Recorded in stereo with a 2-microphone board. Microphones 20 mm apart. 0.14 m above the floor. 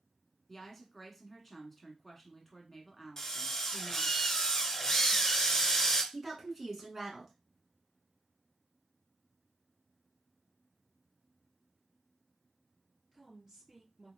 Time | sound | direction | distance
0.5 | a woman speaking | 15° left (ahead or behind) | 1.1 m
3.2 | a drill | 25° left (ahead or behind) | 0.8 m
6.1 | a woman speaking | 20° right (ahead or behind) | 1.4 m
13.1 | a woman speaking | 45° right (ahead or behind) | 3 m